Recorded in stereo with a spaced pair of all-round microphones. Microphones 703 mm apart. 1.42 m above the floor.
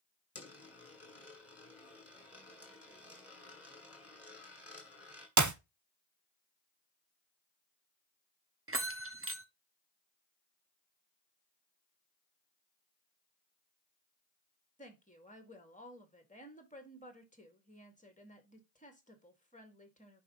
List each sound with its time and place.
0.3 s a dropped coin: 20° left (ahead or behind), 2.5 m
5.4 s a clap: 30° right (ahead or behind), 0.5 m
8.7 s a bell: 20° right (ahead or behind), 0.6 m
14.8 s a woman speaking: 10° left (ahead or behind), 1.8 m